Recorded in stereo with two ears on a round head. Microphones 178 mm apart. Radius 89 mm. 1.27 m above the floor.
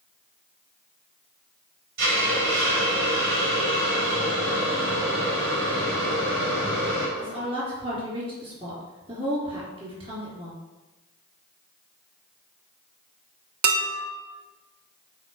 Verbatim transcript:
As our latter party reached the spot, the whole pack gave tongue at once.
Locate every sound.
2.0 s a hiss: 60° right (ahead or behind), 4 m
7.2 s a woman speaking: 25° right (ahead or behind), 4 m
13.6 s dishes clattering: 75° right (ahead or behind), 3.5 m